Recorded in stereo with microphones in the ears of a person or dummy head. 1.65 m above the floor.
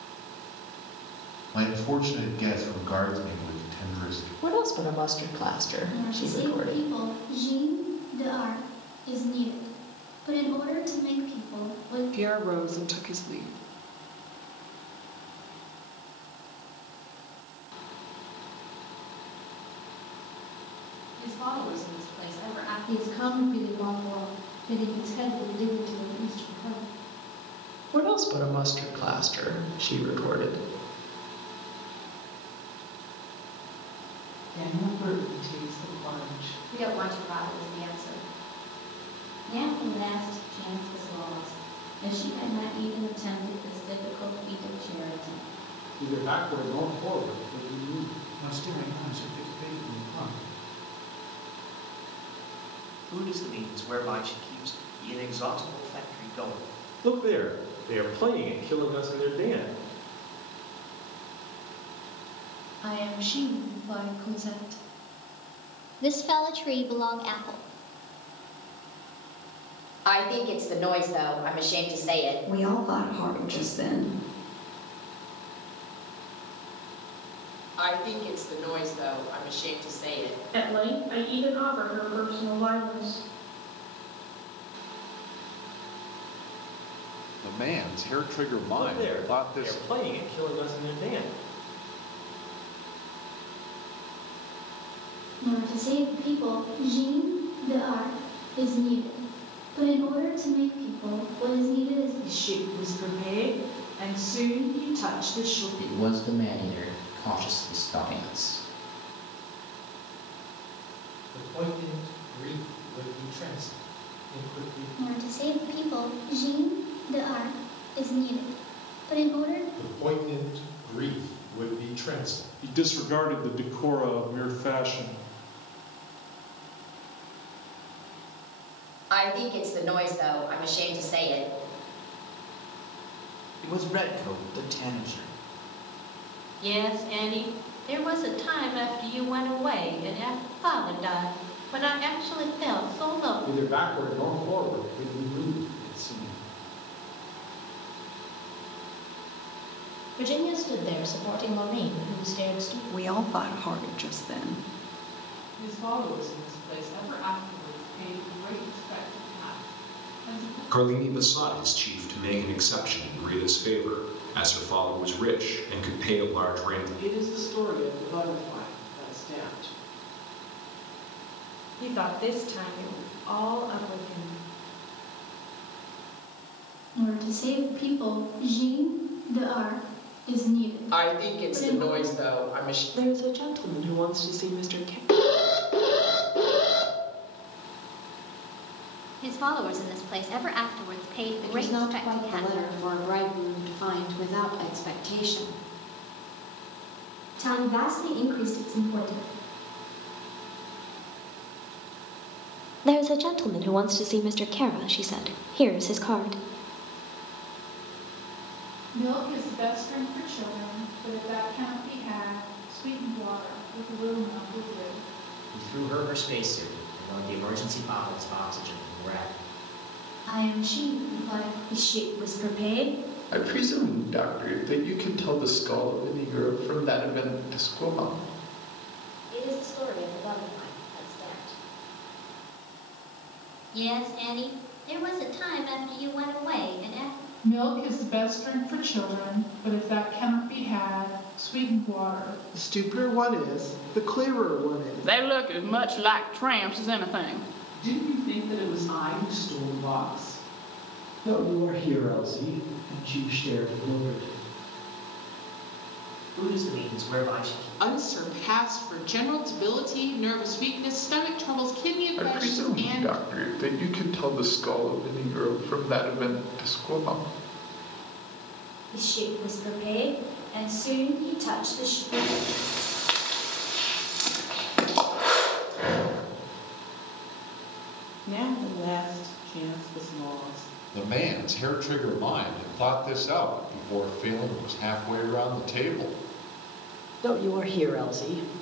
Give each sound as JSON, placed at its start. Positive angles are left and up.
{"t": 1.5, "sound": "a man speaking", "side_deg": 35, "distance_m": 1.8}
{"t": 4.4, "sound": "a woman speaking", "side_deg": 30, "distance_m": 0.7}
{"t": 5.9, "sound": "a woman speaking", "side_deg": 70, "distance_m": 3.5}
{"t": 12.1, "sound": "a woman speaking", "side_deg": -40, "distance_m": 0.8}
{"t": 21.2, "sound": "a woman speaking", "side_deg": 30, "distance_m": 3.5}
{"t": 22.9, "sound": "a woman speaking", "side_deg": 65, "distance_m": 2.0}
{"t": 27.9, "sound": "a woman speaking", "side_deg": -65, "distance_m": 1.5}
{"t": 34.5, "sound": "a woman speaking", "side_deg": 45, "distance_m": 2.0}
{"t": 36.7, "sound": "a woman speaking", "side_deg": -5, "distance_m": 3.5}
{"t": 39.5, "sound": "a woman speaking", "side_deg": 30, "distance_m": 3.5}
{"t": 46.0, "sound": "a man speaking", "side_deg": 60, "distance_m": 3.0}
{"t": 48.4, "sound": "a man speaking", "side_deg": -75, "distance_m": 2.5}
{"t": 53.1, "sound": "a man speaking", "side_deg": 5, "distance_m": 2.0}
{"t": 57.0, "sound": "a man speaking", "side_deg": -60, "distance_m": 0.9}
{"t": 62.8, "sound": "a woman speaking", "side_deg": 15, "distance_m": 2.5}
{"t": 66.0, "sound": "a woman speaking", "side_deg": 35, "distance_m": 0.8}
{"t": 70.0, "sound": "a woman speaking", "side_deg": 50, "distance_m": 1.6}
{"t": 72.5, "sound": "a woman speaking", "side_deg": 80, "distance_m": 1.3}
{"t": 77.8, "sound": "a woman speaking", "side_deg": 90, "distance_m": 2.5}
{"t": 80.5, "sound": "a woman speaking", "side_deg": -55, "distance_m": 2.0}
{"t": 87.4, "sound": "a man speaking", "side_deg": 50, "distance_m": 0.6}
{"t": 88.8, "sound": "a man speaking", "side_deg": 60, "distance_m": 1.2}
{"t": 95.4, "sound": "a woman speaking", "side_deg": -35, "distance_m": 2.0}
{"t": 102.2, "sound": "a woman speaking", "side_deg": -15, "distance_m": 1.5}
{"t": 105.8, "sound": "a man speaking", "side_deg": 55, "distance_m": 1.8}
{"t": 111.3, "sound": "a man speaking", "side_deg": -15, "distance_m": 1.9}
{"t": 115.0, "sound": "a woman speaking", "side_deg": 55, "distance_m": 1.9}
{"t": 119.8, "sound": "a man speaking", "side_deg": 75, "distance_m": 1.4}
{"t": 122.6, "sound": "a man speaking", "side_deg": 50, "distance_m": 0.7}
{"t": 129.1, "sound": "a woman speaking", "side_deg": -60, "distance_m": 2.5}
{"t": 133.6, "sound": "a man speaking", "side_deg": 35, "distance_m": 1.5}
{"t": 136.6, "sound": "a woman speaking", "side_deg": -5, "distance_m": 2.0}
{"t": 143.4, "sound": "a man speaking", "side_deg": 55, "distance_m": 1.8}
{"t": 150.2, "sound": "a woman speaking", "side_deg": 50, "distance_m": 3.0}
{"t": 152.9, "sound": "a woman speaking", "side_deg": 15, "distance_m": 0.7}
{"t": 155.6, "sound": "a woman speaking", "side_deg": 45, "distance_m": 2.5}
{"t": 160.7, "sound": "a man speaking", "side_deg": -70, "distance_m": 1.8}
{"t": 167.0, "sound": "a woman speaking", "side_deg": 65, "distance_m": 3.5}
{"t": 171.8, "sound": "a woman speaking", "side_deg": 60, "distance_m": 1.3}
{"t": 176.9, "sound": "a woman speaking", "side_deg": 80, "distance_m": 3.5}
{"t": 180.9, "sound": "a woman speaking", "side_deg": 70, "distance_m": 2.0}
{"t": 182.9, "sound": "a woman speaking", "side_deg": -60, "distance_m": 1.0}
{"t": 185.1, "sound": "an alarm", "side_deg": 60, "distance_m": 1.0}
{"t": 189.2, "sound": "a woman speaking", "side_deg": 0, "distance_m": 1.0}
{"t": 191.4, "sound": "a woman speaking", "side_deg": 75, "distance_m": 0.9}
{"t": 197.4, "sound": "a woman speaking", "side_deg": 60, "distance_m": 3.0}
{"t": 202.8, "sound": "a woman speaking", "side_deg": -5, "distance_m": 0.5}
{"t": 208.9, "sound": "a woman speaking", "side_deg": -45, "distance_m": 1.6}
{"t": 215.5, "sound": "a man speaking", "side_deg": -55, "distance_m": 1.5}
{"t": 220.3, "sound": "a woman speaking", "side_deg": 25, "distance_m": 3.5}
{"t": 221.7, "sound": "a woman speaking", "side_deg": -20, "distance_m": 2.0}
{"t": 223.3, "sound": "a man speaking", "side_deg": 65, "distance_m": 2.0}
{"t": 229.3, "sound": "a woman speaking", "side_deg": 40, "distance_m": 3.0}
{"t": 233.7, "sound": "a woman speaking", "side_deg": 70, "distance_m": 2.0}
{"t": 237.4, "sound": "a woman speaking", "side_deg": 50, "distance_m": 1.6}
{"t": 242.5, "sound": "a woman speaking", "side_deg": 30, "distance_m": 1.2}
{"t": 245.0, "sound": "a woman speaking", "side_deg": -15, "distance_m": 0.6}
{"t": 247.7, "sound": "a woman speaking", "side_deg": 70, "distance_m": 2.5}
{"t": 251.2, "sound": "a man speaking", "side_deg": 20, "distance_m": 2.5}
{"t": 256.4, "sound": "a man speaking", "side_deg": -30, "distance_m": 3.0}
{"t": 257.8, "sound": "a woman speaking", "side_deg": 80, "distance_m": 0.9}
{"t": 262.2, "sound": "a man speaking", "side_deg": 15, "distance_m": 1.2}
{"t": 268.9, "sound": "a woman speaking", "side_deg": 45, "distance_m": 3.0}
{"t": 272.1, "sound": "breathing", "side_deg": 15, "distance_m": 0.9}
{"t": 278.3, "sound": "a woman speaking", "side_deg": 45, "distance_m": 1.0}
{"t": 280.9, "sound": "a man speaking", "side_deg": 45, "distance_m": 1.5}
{"t": 287.2, "sound": "a man speaking", "side_deg": 10, "distance_m": 0.9}